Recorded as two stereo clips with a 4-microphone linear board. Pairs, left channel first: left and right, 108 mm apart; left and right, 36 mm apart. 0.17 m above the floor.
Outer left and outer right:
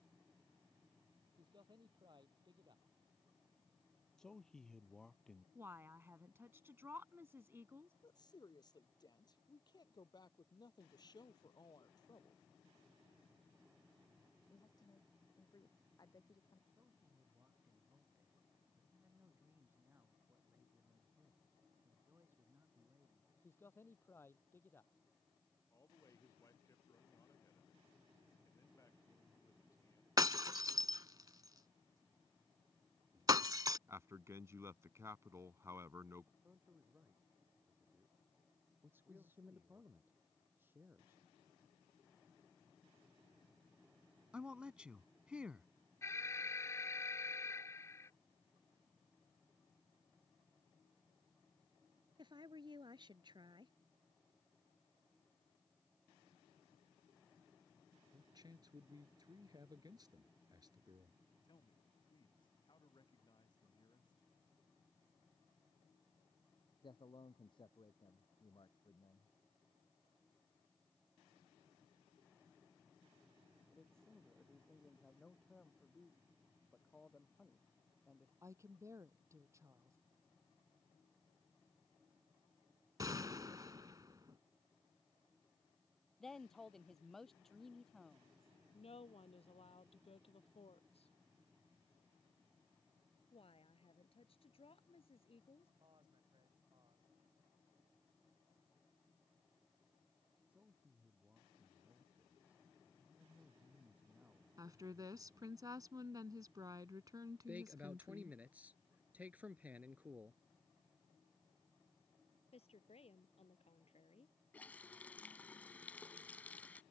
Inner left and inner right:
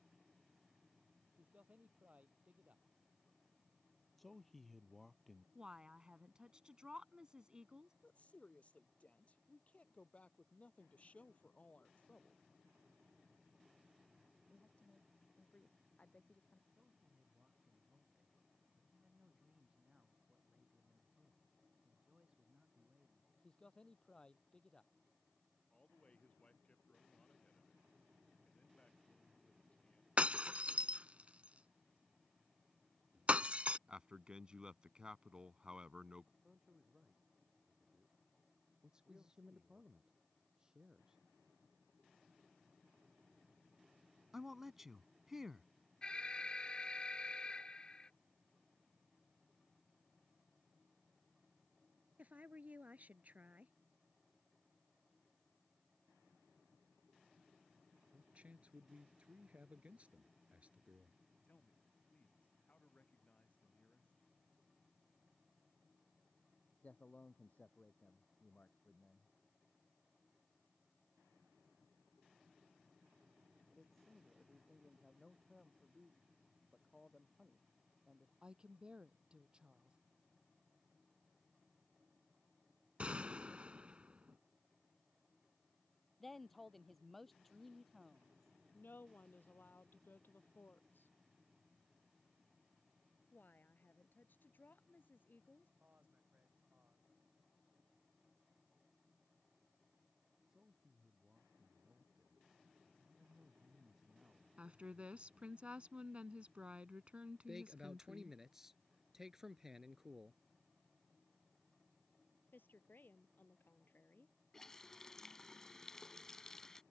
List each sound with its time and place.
1.3 s a man speaking: 45° right (ahead or behind)
4.2 s a man speaking: 5° left (ahead or behind)
5.5 s a woman speaking: 20° right (ahead or behind)
8.0 s a woman speaking: 40° left (ahead or behind)
14.5 s a woman speaking: 35° left (ahead or behind)
16.7 s a man speaking: 20° right (ahead or behind)
23.4 s a man speaking: 20° left (ahead or behind)
25.7 s a man speaking: 30° left (ahead or behind)
30.2 s breaking glass: 35° right (ahead or behind)
33.9 s a man speaking: 25° right (ahead or behind)
36.4 s a man speaking: 20° right (ahead or behind)
38.8 s a man speaking: 20° right (ahead or behind)
44.3 s a man speaking: 10° right (ahead or behind)
46.0 s an alarm: 25° left (ahead or behind)
52.2 s a woman speaking: 45° right (ahead or behind)
58.1 s a man speaking: 40° right (ahead or behind)
61.4 s a man speaking: 45° left (ahead or behind)
66.8 s a man speaking: 50° left (ahead or behind)
73.7 s a man speaking: 5° left (ahead or behind)
78.4 s a woman speaking: 30° right (ahead or behind)
83.0 s a gunshot: 35° right (ahead or behind)
86.2 s a woman speaking: centre (ahead or behind)
88.7 s a woman speaking: 70° left (ahead or behind)
93.3 s a woman speaking: 65° left (ahead or behind)
95.8 s a man speaking: 50° right (ahead or behind)
100.5 s a man speaking: 10° right (ahead or behind)
104.6 s a woman speaking: 35° right (ahead or behind)
107.5 s a man speaking: 15° right (ahead or behind)
112.5 s a woman speaking: 70° left (ahead or behind)
114.5 s a running tap: 15° left (ahead or behind)